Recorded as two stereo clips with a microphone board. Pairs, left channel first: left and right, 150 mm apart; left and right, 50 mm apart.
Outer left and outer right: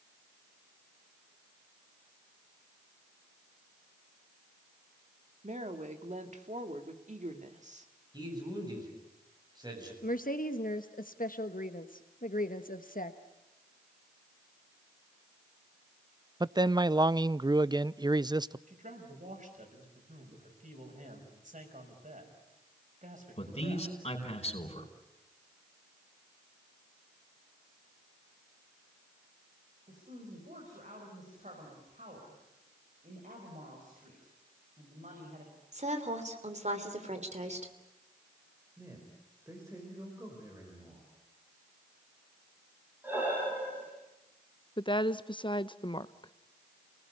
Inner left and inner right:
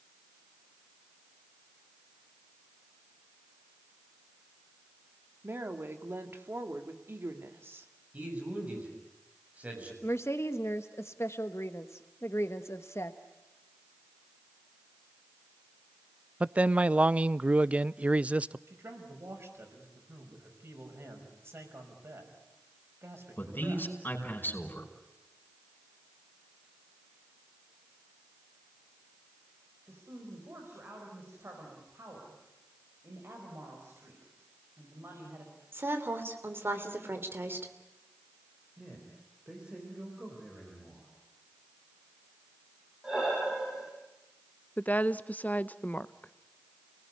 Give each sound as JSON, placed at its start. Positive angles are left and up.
{"t": 5.4, "sound": "a woman speaking", "side_deg": -55, "distance_m": 2.0}
{"t": 8.1, "sound": "a man speaking", "side_deg": -30, "distance_m": 7.5}
{"t": 10.0, "sound": "a woman speaking", "side_deg": 70, "distance_m": 1.2}
{"t": 16.4, "sound": "a man speaking", "side_deg": -30, "distance_m": 0.5}
{"t": 18.7, "sound": "a man speaking", "side_deg": -60, "distance_m": 5.5}
{"t": 23.4, "sound": "a man speaking", "side_deg": 45, "distance_m": 5.0}
{"t": 29.9, "sound": "a woman speaking", "side_deg": -60, "distance_m": 5.5}
{"t": 35.7, "sound": "a woman speaking", "side_deg": -50, "distance_m": 3.0}
{"t": 38.8, "sound": "a man speaking", "side_deg": -20, "distance_m": 6.0}
{"t": 43.0, "sound": "breathing", "side_deg": -15, "distance_m": 7.5}
{"t": 44.8, "sound": "a woman speaking", "side_deg": 35, "distance_m": 0.8}